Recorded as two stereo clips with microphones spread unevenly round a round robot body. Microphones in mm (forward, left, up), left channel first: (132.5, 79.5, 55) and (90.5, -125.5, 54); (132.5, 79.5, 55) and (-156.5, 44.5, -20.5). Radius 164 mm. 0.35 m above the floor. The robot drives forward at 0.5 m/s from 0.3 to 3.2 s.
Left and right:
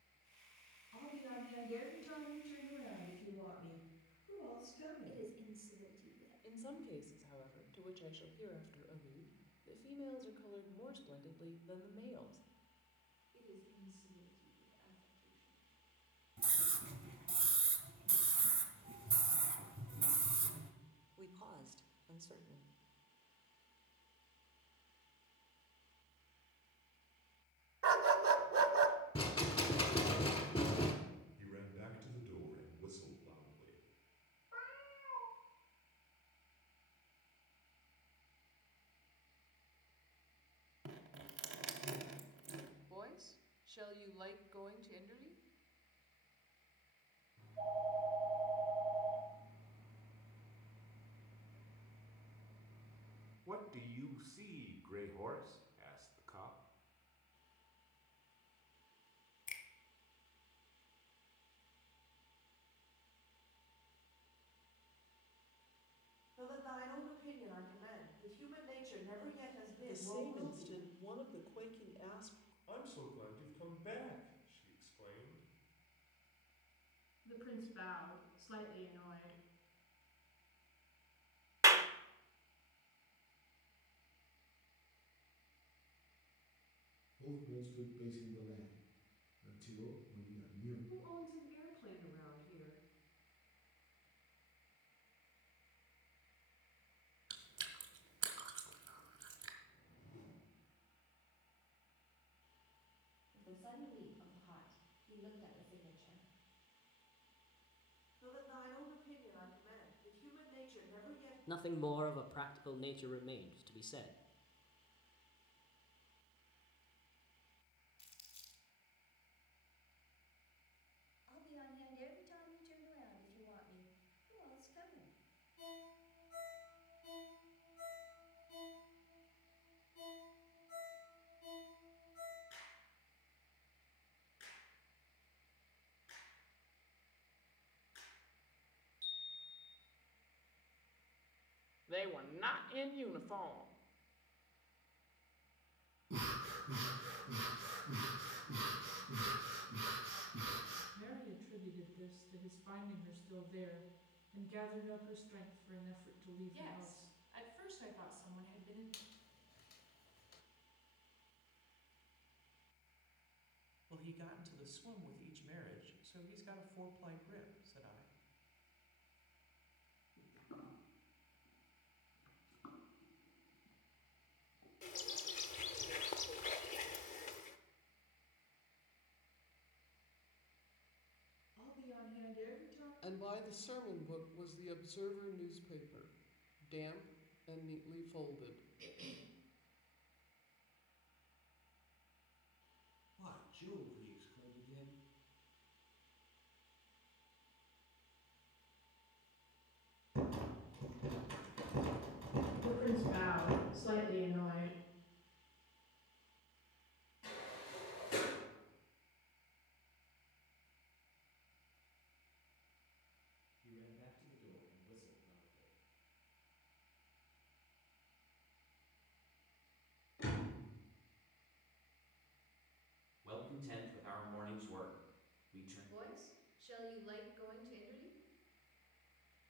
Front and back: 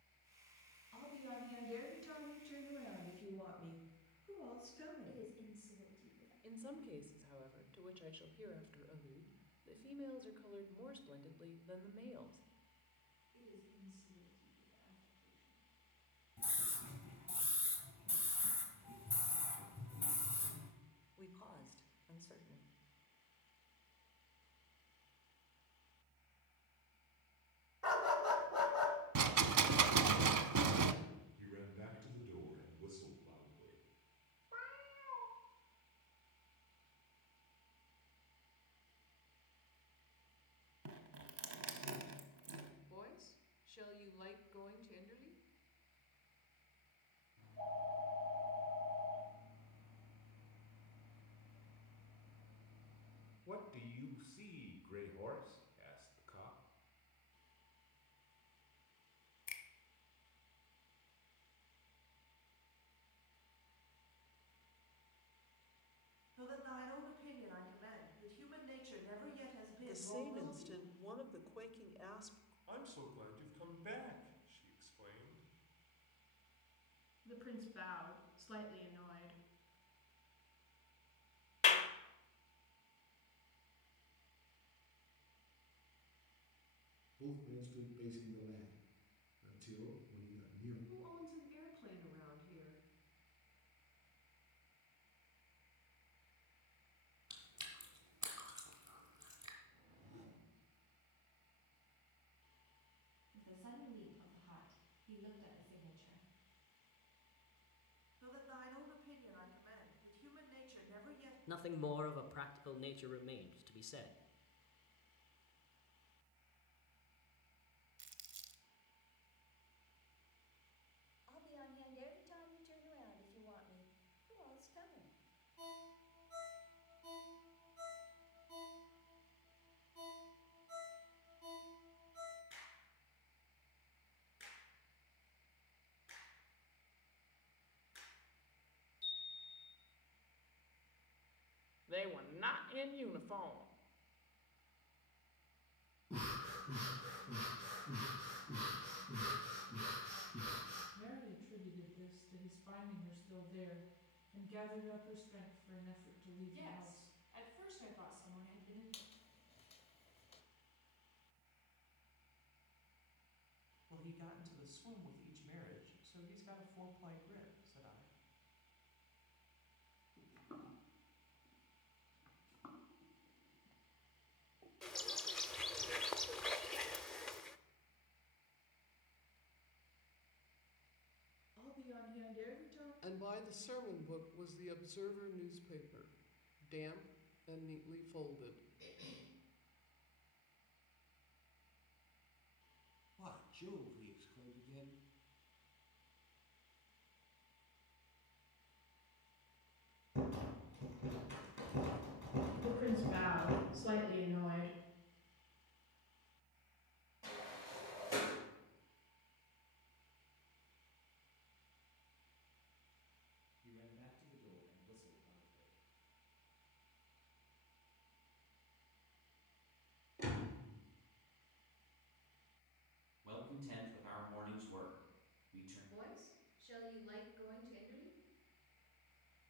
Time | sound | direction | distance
0.9 | a woman speaking | 85° left | 5.5 m
5.1 | a woman speaking | 75° right | 1.4 m
6.4 | a woman speaking | 135° left | 1.1 m
13.3 | a woman speaking | 135° right | 4.5 m
16.4 | a scream | 100° right | 2.0 m
21.2 | a woman speaking | 100° right | 0.8 m
27.8 | a dog barking | 85° right | 0.9 m
29.1 | a rattle | 155° left | 0.7 m
31.4 | a man speaking | 110° right | 5 m
34.5 | a cat meowing | 120° left | 6.5 m
40.9 | dripping | 130° right | 0.8 m
42.9 | a woman speaking | 55° right | 0.9 m
47.4 | a phone ringing | 135° right | 3.5 m
53.5 | a man speaking | 55° right | 1.3 m
59.5 | a finger snap | 70° left | 1.1 m
66.4 | a woman speaking | 175° right | 2.5 m
69.8 | a woman speaking | 120° left | 1.3 m
72.7 | a man speaking | 140° left | 2 m
77.2 | a woman speaking | 100° left | 4 m
81.6 | a clap | 60° right | 0.6 m
87.2 | a man speaking | 125° left | 3.5 m
90.9 | a woman speaking | 105° left | 4.5 m
97.3 | chewing | 100° right | 1.4 m
99.6 | a whoosh | 135° left | 1.2 m
103.3 | a woman speaking | 175° left | 2.0 m
108.2 | a woman speaking | 160° left | 3 m
111.5 | a man speaking | 30° left | 0.9 m
118.0 | crumpling | 145° left | 0.7 m
121.3 | a woman speaking | 95° left | 1.5 m
125.6 | a ringtone | 100° left | 6 m
132.5 | a crack | 100° left | 5.5 m
139.0 | a chime | 110° right | 3.5 m
141.9 | a woman speaking | 175° right | 0.9 m
146.1 | breathing | 85° right | 4 m
150.9 | a woman speaking | 90° right | 4 m
156.5 | a woman speaking | 110° right | 3 m
158.9 | a squeak | 85° left | 0.8 m
163.9 | a woman speaking | 100° right | 2 m
170.2 | footsteps | 100° left | 6 m
174.8 | a bird | 110° left | 0.5 m
181.6 | a woman speaking | 95° left | 4 m
183.0 | a woman speaking | 75° left | 0.8 m
188.8 | a cough | 95° right | 3 m
193.2 | a man speaking | 85° left | 2.5 m
200.2 | a rattle | 110° right | 2.5 m
202.6 | a woman speaking | 130° left | 6.5 m
207.2 | a sliding door | 110° left | 5.5 m
213.6 | a man speaking | 110° left | 6 m
220.2 | a door slam | 125° left | 4.5 m
223.2 | a man speaking | 140° right | 3 m
225.9 | a woman speaking | 115° right | 4 m